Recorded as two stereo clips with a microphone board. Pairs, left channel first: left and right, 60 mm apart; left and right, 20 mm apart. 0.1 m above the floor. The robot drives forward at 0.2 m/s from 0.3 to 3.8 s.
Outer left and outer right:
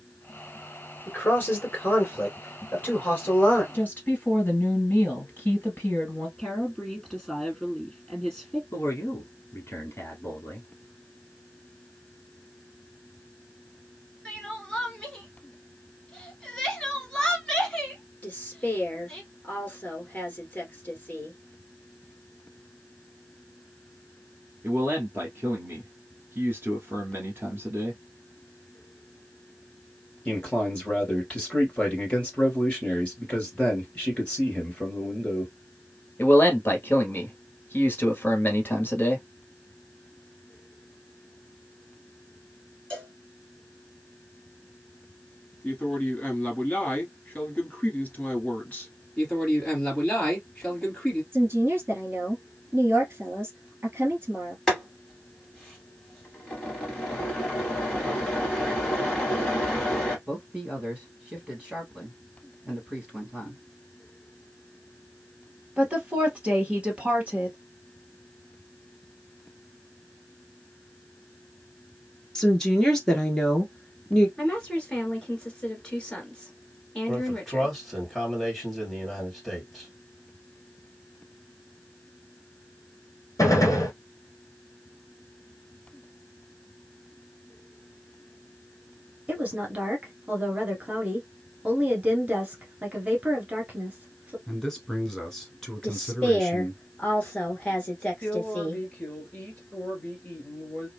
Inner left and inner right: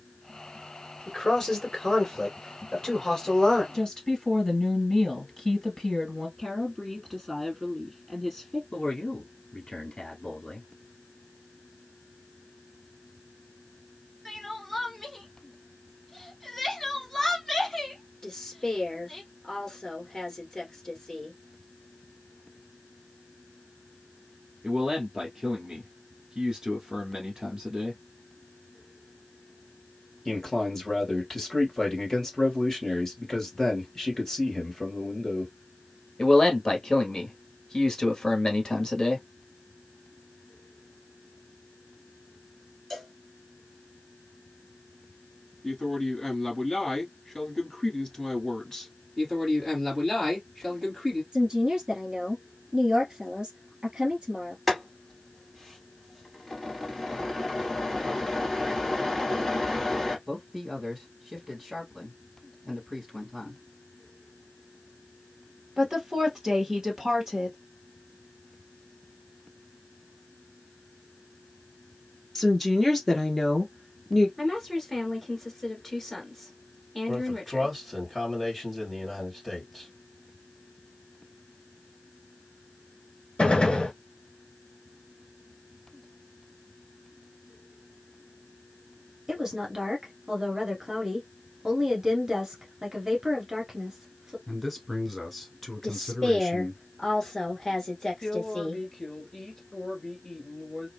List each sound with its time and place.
1.1 s a man speaking: 30° left (ahead or behind), 1.7 m
3.7 s a woman speaking: 30° left (ahead or behind), 2 m
6.4 s a woman speaking: 5° left (ahead or behind), 2.5 m
8.7 s a man speaking: 45° left (ahead or behind), 1.6 m
14.2 s crying: 10° left (ahead or behind), 1.1 m
18.2 s a woman speaking: 25° left (ahead or behind), 1.6 m
24.6 s a man speaking: 40° right (ahead or behind), 1.6 m
30.2 s a man speaking: 20° left (ahead or behind), 2 m
36.2 s a man speaking: 35° left (ahead or behind), 1.4 m
42.9 s a cowbell: 15° left (ahead or behind), 1.5 m
45.6 s a man speaking: 30° left (ahead or behind), 1.7 m
49.2 s a man speaking: 15° left (ahead or behind), 2 m
51.3 s a woman speaking: 35° right (ahead or behind), 1.7 m
54.7 s boiling: 10° left (ahead or behind), 2 m
60.3 s a man speaking: 20° right (ahead or behind), 2.5 m
65.8 s a woman speaking: 20° right (ahead or behind), 1.9 m
72.3 s a woman speaking: 10° left (ahead or behind), 1.3 m
74.4 s a woman speaking: 15° left (ahead or behind), 1.5 m
77.1 s a man speaking: 5° left (ahead or behind), 2.5 m
83.4 s a gunshot: 65° left (ahead or behind), 1.5 m
89.3 s a woman speaking: 25° right (ahead or behind), 1.2 m
94.5 s a man speaking: 5° left (ahead or behind), 1.4 m
95.8 s a woman speaking: 20° left (ahead or behind), 1.3 m
98.2 s a woman speaking: 20° left (ahead or behind), 2 m